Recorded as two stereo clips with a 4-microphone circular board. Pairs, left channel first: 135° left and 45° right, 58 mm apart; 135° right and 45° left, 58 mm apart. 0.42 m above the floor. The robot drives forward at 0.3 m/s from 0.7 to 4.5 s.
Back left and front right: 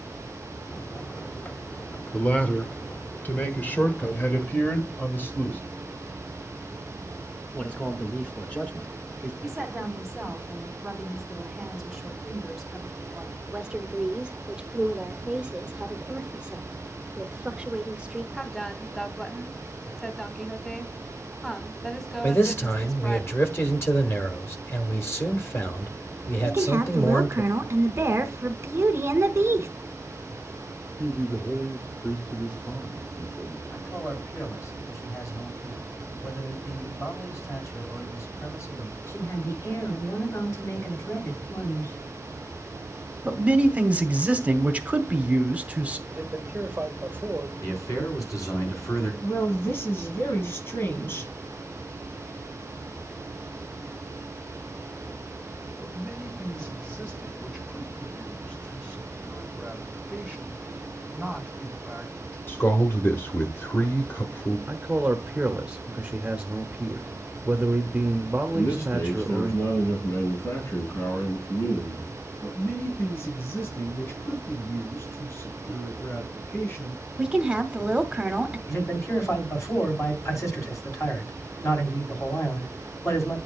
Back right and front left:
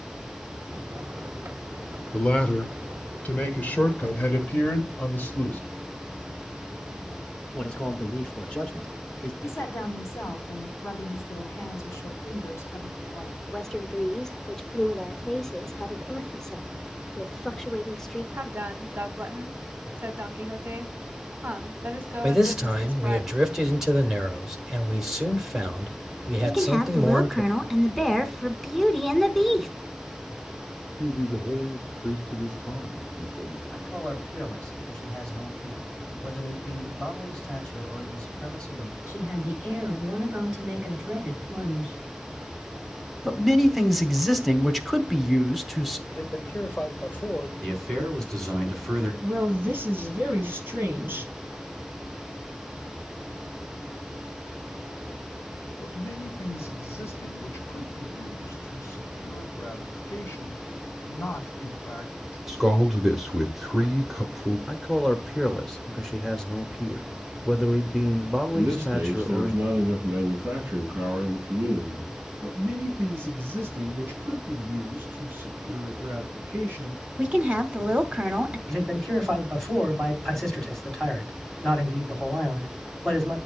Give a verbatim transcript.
The ladder to make a shortcut had appeared on the sluice. What is called belief or judgment. He sat down himself and, rubbing his little hands with short fingers covered with white. Western breeze, which blew in our faces, had an earthy scent, with fluctuating streaks. Have done, without button, said Don Quixote. Come, let us go. By this time, we had drifted into the Narrows, and we soon found we had we something more. We can have the Little Colonel and the bear for Beauty and the Beast. He will be the whole priest to this pond. I call her fearless because she has no fear, whether it be bodily stature or the supremacy of. She had the air of one about to make a dreaded plunge. But many things existing which could be used to have been purified before. The affair was designed to further. Well, this is very strange. But many things existing which could be used to secure gratification, not in fact. Scald this with three cupfuls. I call her peerless because she has no peer, whether it be bodily in this stature case, or. There's not enough manufacturing power in the community. But many things existing which could be used to secure gratification. We can have the Little Colonel. It had been purified before by Pisistratus the Tyrant, not indeed the whole island, but as much.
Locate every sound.
2.1 s a man speaking: 175° left, 1.0 m
7.5 s a man speaking: 170° left, 1.2 m
9.4 s a woman speaking: 130° right, 2.0 m
13.5 s a woman speaking: 70° right, 0.7 m
18.3 s a woman speaking: 55° left, 0.8 m
22.2 s a man speaking: 125° left, 1.4 m
26.4 s a woman speaking: 50° right, 1.1 m
31.0 s a man speaking: 175° left, 1.6 m
33.7 s a man speaking: 155° left, 3 m
39.1 s a woman speaking: 120° left, 7 m
43.2 s a man speaking: 50° right, 1.0 m
46.1 s a man speaking: 95° right, 1.3 m
47.6 s a man speaking: 145° left, 3 m
49.2 s a woman speaking: 100° left, 4.5 m
55.8 s a man speaking: 145° right, 1.7 m
62.5 s a man speaking: 130° left, 1.1 m
64.7 s a man speaking: 55° right, 0.7 m
68.5 s a man speaking: 110° left, 6.5 m
72.4 s a man speaking: 100° left, 3.5 m
77.2 s a woman speaking: 5° left, 0.8 m
78.7 s a man speaking: 145° left, 3 m